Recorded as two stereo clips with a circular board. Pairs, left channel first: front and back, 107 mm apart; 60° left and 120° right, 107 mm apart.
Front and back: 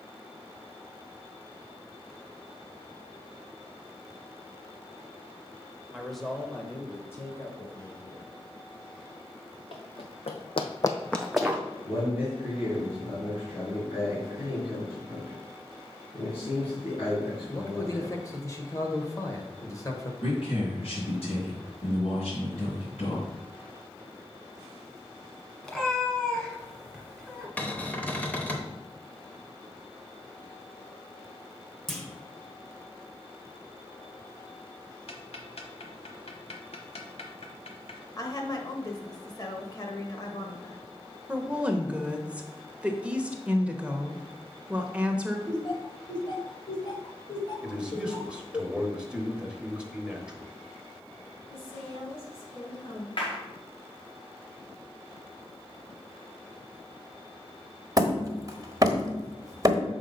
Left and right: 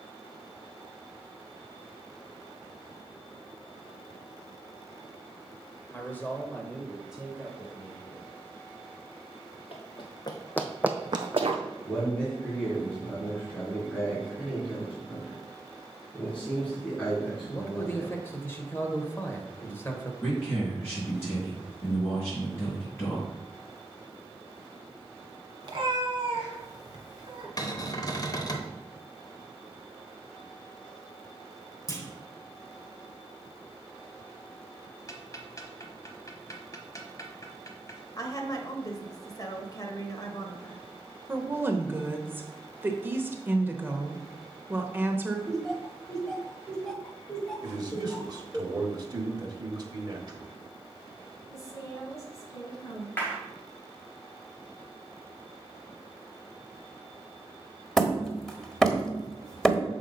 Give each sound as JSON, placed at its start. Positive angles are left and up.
{"t": 5.9, "sound": "a man speaking", "azimuth_deg": 100, "distance_m": 1.0}
{"t": 9.7, "sound": "running footsteps", "azimuth_deg": 30, "distance_m": 1.5}
{"t": 11.8, "sound": "a man speaking", "azimuth_deg": -20, "distance_m": 3.0}
{"t": 17.5, "sound": "a man speaking", "azimuth_deg": 15, "distance_m": 1.0}
{"t": 20.2, "sound": "a man speaking", "azimuth_deg": -5, "distance_m": 3.0}
{"t": 25.6, "sound": "a cat meowing", "azimuth_deg": -85, "distance_m": 1.6}
{"t": 27.6, "sound": "a cupboard door", "azimuth_deg": 65, "distance_m": 0.8}
{"t": 31.9, "sound": "a clunk", "azimuth_deg": 90, "distance_m": 1.2}
{"t": 35.1, "sound": "ticking", "azimuth_deg": 5, "distance_m": 1.0}
{"t": 38.2, "sound": "a woman speaking", "azimuth_deg": 30, "distance_m": 1.1}
{"t": 41.3, "sound": "a woman speaking", "azimuth_deg": -130, "distance_m": 0.8}
{"t": 45.5, "sound": "laughter", "azimuth_deg": -25, "distance_m": 1.2}
{"t": 47.6, "sound": "a man speaking", "azimuth_deg": -105, "distance_m": 1.0}
{"t": 51.5, "sound": "a woman speaking", "azimuth_deg": 5, "distance_m": 2.5}
{"t": 53.2, "sound": "a clap", "azimuth_deg": -5, "distance_m": 1.8}
{"t": 58.0, "sound": "hammering", "azimuth_deg": 145, "distance_m": 1.3}